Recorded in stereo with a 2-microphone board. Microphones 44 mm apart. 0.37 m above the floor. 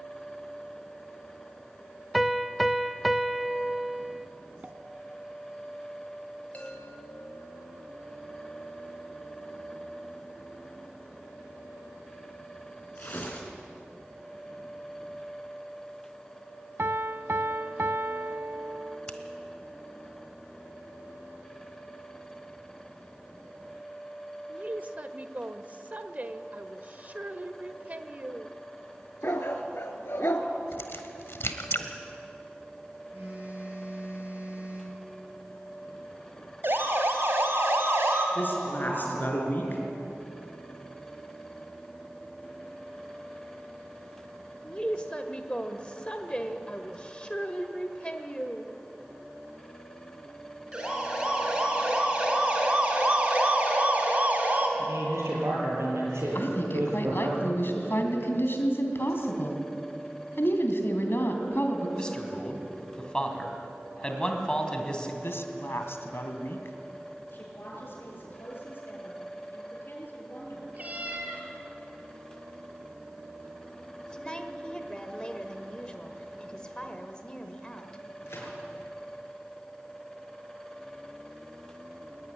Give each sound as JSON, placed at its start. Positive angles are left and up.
{"t": 2.1, "sound": "a piano", "side_deg": -5, "distance_m": 0.5}
{"t": 4.6, "sound": "a pop", "side_deg": -35, "distance_m": 1.2}
{"t": 6.5, "sound": "a chime", "side_deg": 35, "distance_m": 4.0}
{"t": 13.0, "sound": "tearing paper", "side_deg": 40, "distance_m": 4.0}
{"t": 16.8, "sound": "a piano", "side_deg": -60, "distance_m": 0.6}
{"t": 19.1, "sound": "a finger snap", "side_deg": 25, "distance_m": 1.7}
{"t": 24.5, "sound": "a woman speaking", "side_deg": -40, "distance_m": 1.0}
{"t": 29.2, "sound": "a dog barking", "side_deg": 60, "distance_m": 2.0}
{"t": 30.7, "sound": "a crack", "side_deg": 60, "distance_m": 1.5}
{"t": 33.1, "sound": "a phone buzzing", "side_deg": -60, "distance_m": 9.5}
{"t": 36.6, "sound": "a siren", "side_deg": -55, "distance_m": 2.5}
{"t": 38.4, "sound": "a woman speaking", "side_deg": 40, "distance_m": 5.0}
{"t": 44.6, "sound": "a woman speaking", "side_deg": 20, "distance_m": 1.2}
{"t": 50.7, "sound": "a siren", "side_deg": -20, "distance_m": 4.5}
{"t": 54.8, "sound": "a man speaking", "side_deg": -80, "distance_m": 8.5}
{"t": 56.4, "sound": "a woman speaking", "side_deg": 55, "distance_m": 3.5}
{"t": 62.0, "sound": "a man speaking", "side_deg": 20, "distance_m": 3.5}
{"t": 65.2, "sound": "a woman speaking", "side_deg": 65, "distance_m": 2.5}
{"t": 67.3, "sound": "a woman speaking", "side_deg": 45, "distance_m": 8.0}
{"t": 70.8, "sound": "a cat meowing", "side_deg": -35, "distance_m": 3.0}
{"t": 74.1, "sound": "a woman speaking", "side_deg": 20, "distance_m": 1.7}
{"t": 78.3, "sound": "a gunshot", "side_deg": 60, "distance_m": 6.5}